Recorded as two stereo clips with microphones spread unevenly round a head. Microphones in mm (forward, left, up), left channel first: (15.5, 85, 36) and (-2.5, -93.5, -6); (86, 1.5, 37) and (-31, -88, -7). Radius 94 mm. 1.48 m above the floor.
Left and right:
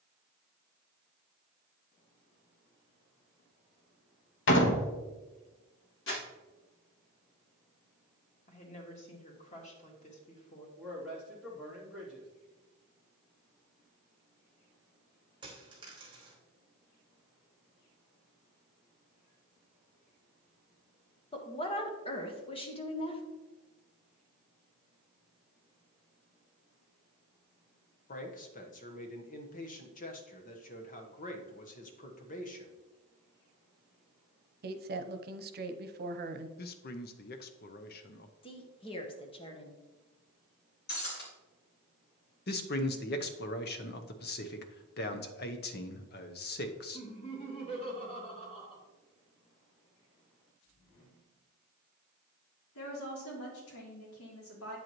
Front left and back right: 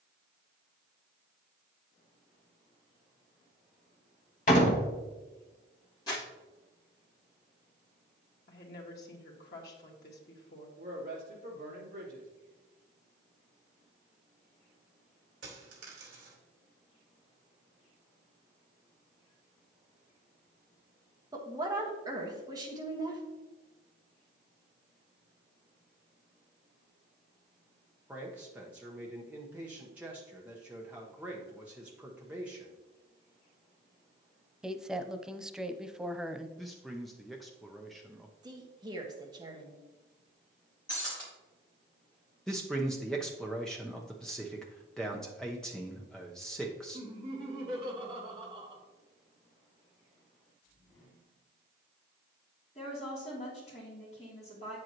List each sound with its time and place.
4.5 s a door slam: 75° left, 1.3 m
6.1 s crumpling: 110° left, 3.5 m
8.5 s a woman speaking: 35° left, 1.9 m
10.8 s a man speaking: straight behind, 3 m
15.4 s a dropped coin: 165° right, 2.5 m
21.3 s a woman speaking: 150° left, 1.4 m
28.1 s a man speaking: 135° left, 1.1 m
34.6 s a woman speaking: 55° right, 0.8 m
36.6 s a man speaking: 130° left, 0.5 m
38.4 s a woman speaking: 150° left, 1.2 m
40.9 s breaking glass: 115° left, 3 m
42.5 s a man speaking: 125° left, 0.8 m
46.9 s laughter: 140° left, 3 m
52.8 s a woman speaking: 95° left, 3 m